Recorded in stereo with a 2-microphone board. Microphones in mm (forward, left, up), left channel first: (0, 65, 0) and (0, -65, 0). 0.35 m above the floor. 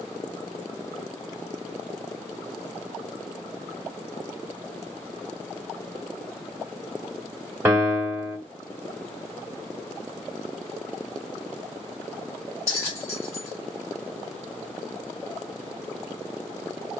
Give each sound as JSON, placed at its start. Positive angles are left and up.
{"t": 7.7, "sound": "a piano", "side_deg": -20, "distance_m": 1.0}
{"t": 12.7, "sound": "a bell", "side_deg": 20, "distance_m": 1.7}